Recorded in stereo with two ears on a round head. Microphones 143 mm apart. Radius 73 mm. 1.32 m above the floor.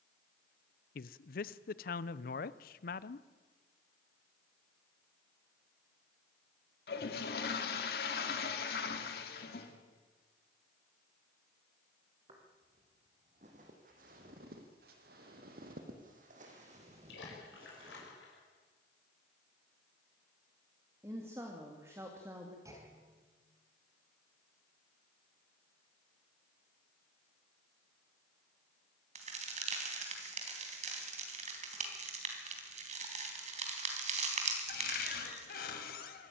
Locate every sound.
0.9 s a man speaking: 60° left (ahead or behind), 0.8 m
6.9 s a toilet flushing: 60° left (ahead or behind), 2.5 m
12.3 s footsteps: 30° right (ahead or behind), 5 m; by 18.1 s 35° right (ahead or behind), 5 m
17.1 s a splash: 90° left, 6.5 m
21.0 s a woman speaking: 15° right (ahead or behind), 2.5 m
22.6 s a clunk: 20° right (ahead or behind), 4.5 m
29.1 s a crack: 45° right (ahead or behind), 3.5 m
34.7 s a cupboard door: 65° left (ahead or behind), 2.5 m